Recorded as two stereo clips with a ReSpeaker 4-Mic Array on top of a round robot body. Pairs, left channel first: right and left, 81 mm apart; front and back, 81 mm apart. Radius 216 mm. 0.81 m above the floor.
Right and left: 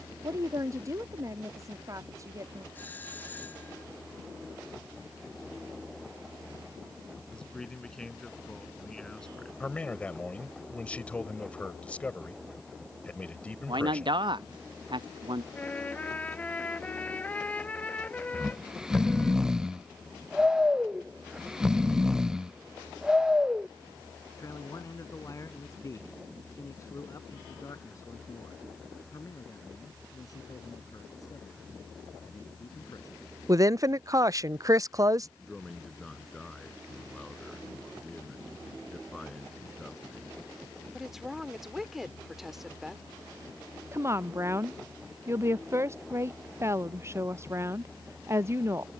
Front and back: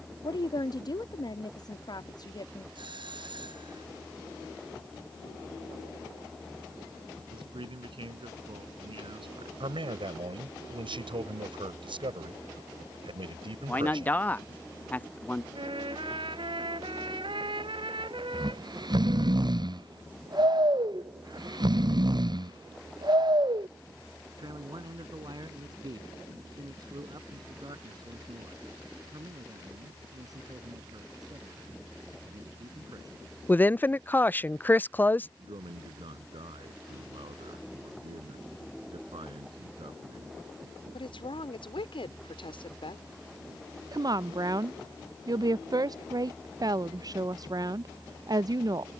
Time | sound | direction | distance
0.2 | a woman speaking | 40° left | ?
2.8 | a doorbell | 160° right | ?
7.3 | a man speaking | 170° right | ?
9.6 | a man speaking | 165° right | ?
13.7 | a man speaking | 70° left | ?
15.5 | a trumpet | 165° right | ?
18.3 | snoring | 170° left | ?
24.4 | a man speaking | 140° right | ?
29.1 | a man speaking | 135° right | ?
33.5 | a woman speaking | 65° left | ?
35.4 | a man speaking | 175° right | ?
40.9 | a woman speaking | 5° left | ?
43.9 | a woman speaking | 145° left | ?